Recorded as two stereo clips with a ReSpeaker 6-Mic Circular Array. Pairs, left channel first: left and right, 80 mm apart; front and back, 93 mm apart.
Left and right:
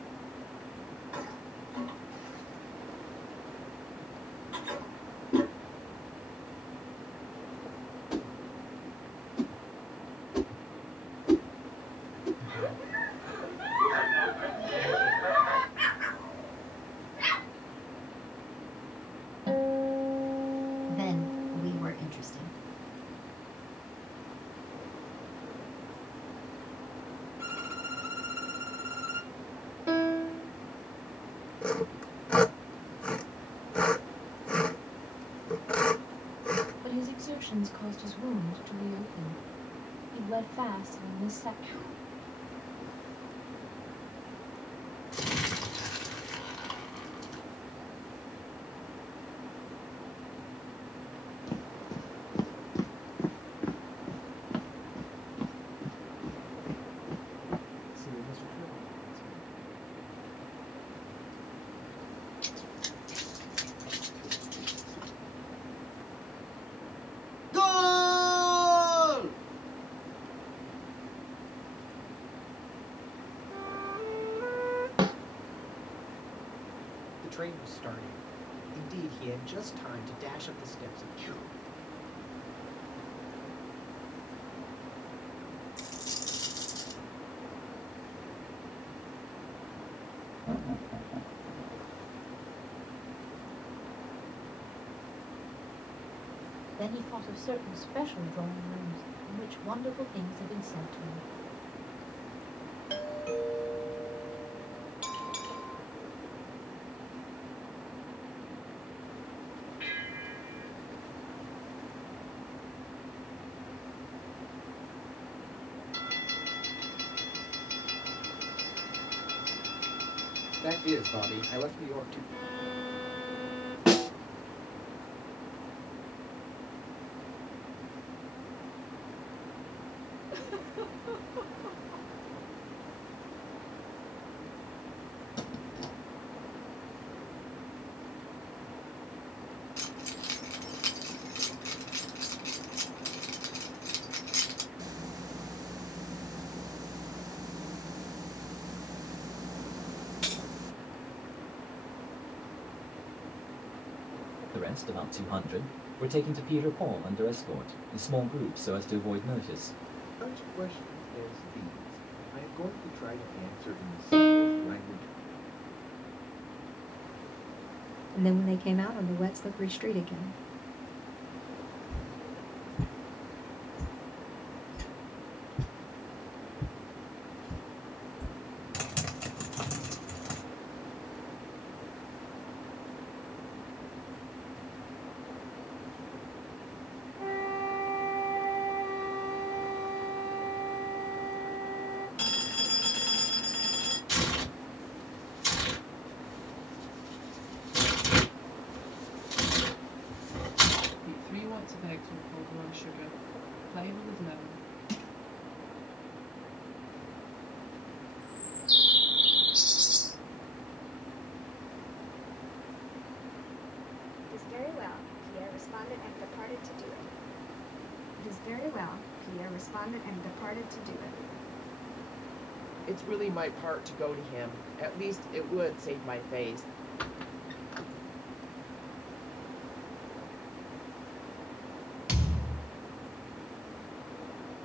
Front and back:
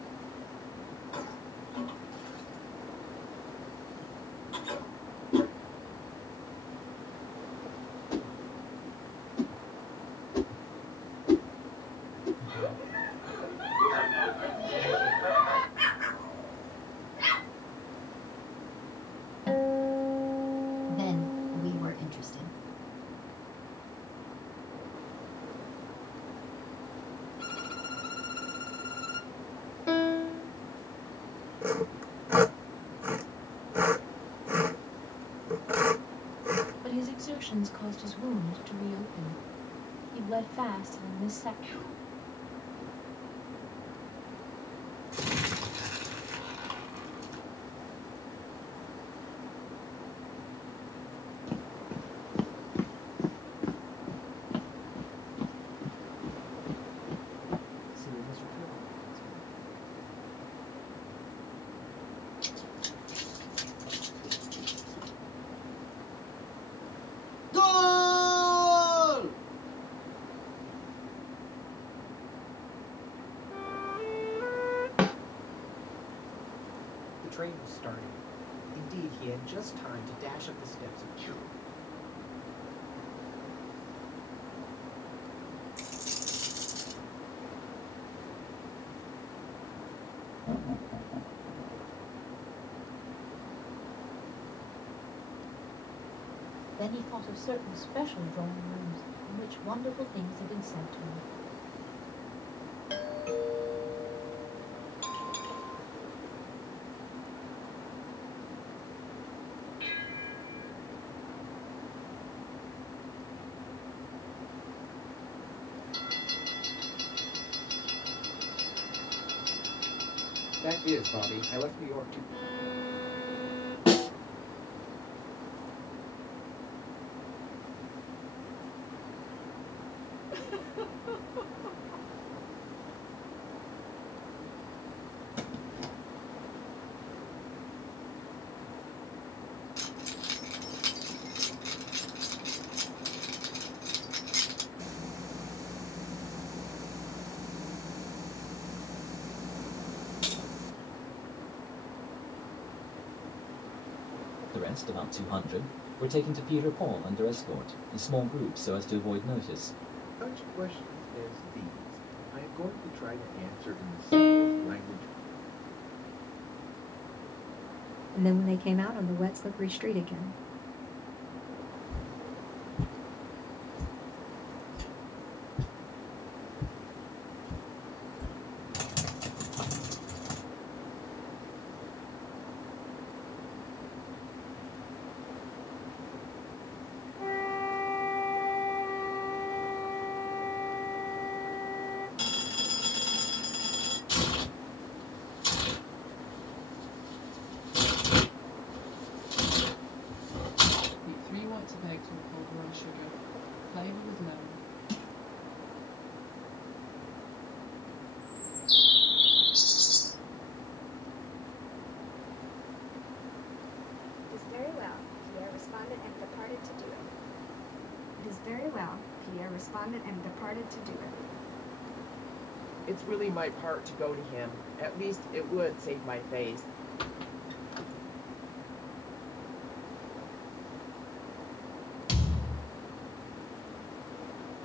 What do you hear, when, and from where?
1.1 s a toilet flushing: 20° right, 1.6 m
8.1 s a whoosh: 10° right, 1.3 m
12.4 s a giggle: 15° right, 3 m
15.8 s an explosion: 20° left, 1.5 m
19.5 s a guitar: 85° right, 1.0 m
20.9 s a woman speaking: 10° left, 3 m
27.4 s a violin: 30° right, 0.7 m
29.9 s a piano: 45° right, 0.8 m
31.6 s sawing: 150° left, 0.6 m
36.8 s a woman speaking: 90° right, 1.5 m
41.6 s whispering: 45° right, 1.1 m
45.1 s crumpling: 170° left, 1.5 m
51.5 s footsteps: 120° left, 0.8 m; by 57.7 s 10° right, 2.5 m
57.9 s a man speaking: 20° left, 2 m
62.4 s running footsteps: 20° left, 0.8 m; by 65.2 s 15° right, 2.5 m
67.5 s a shout: 10° right, 2 m
73.5 s a flute: 80° right, 0.6 m
75.0 s a snare drum: 105° right, 0.8 m
77.2 s a man speaking: 5° left, 1.2 m
81.2 s whispering: 10° right, 2.0 m
85.8 s a dropped coin: 125° left, 0.7 m
90.5 s laughter: 5° right, 1.6 m
96.8 s a woman speaking: 20° right, 2 m
102.9 s a doorbell: 140° right, 1.9 m
105.0 s a bell: 25° right, 1.2 m
109.8 s a bell: 15° right, 2.5 m
115.9 s a bell: 145° right, 0.7 m
120.6 s a man speaking: 5° right, 1.5 m
122.3 s a violin: 15° left, 2.5 m
123.9 s a snare drum: 5° right, 1.2 m
130.3 s a giggle: 50° right, 1.3 m
135.4 s a squeak: 110° left, 0.7 m
139.8 s keys jangling: 40° left, 1.4 m
144.8 s a hiss: 130° right, 0.6 m
150.2 s keys jangling: 5° left, 1.9 m
154.5 s a man speaking: 25° right, 1.7 m
160.2 s a man speaking: 135° left, 0.8 m
164.1 s a piano: 15° left, 1.7 m
168.1 s a woman speaking: 145° left, 0.8 m
171.9 s a whoosh: 10° left, 3 m
178.7 s typing on a keyboard: 15° left, 1.7 m
187.2 s a flute: 40° right, 1.4 m
192.2 s a phone ringing: 20° left, 1.6 m
194.1 s tearing paper: straight ahead, 2.5 m
201.1 s a woman speaking: 20° right, 2.5 m
204.9 s crushing: straight ahead, 3 m
208.2 s a bird: 15° right, 0.7 m
214.2 s a woman speaking: 10° left, 1.6 m
218.2 s a woman speaking: 50° left, 1.4 m
222.9 s a woman speaking: 15° right, 0.9 m
227.0 s a squeak: 15° left, 0.8 m
232.1 s a thud: 15° right, 2.5 m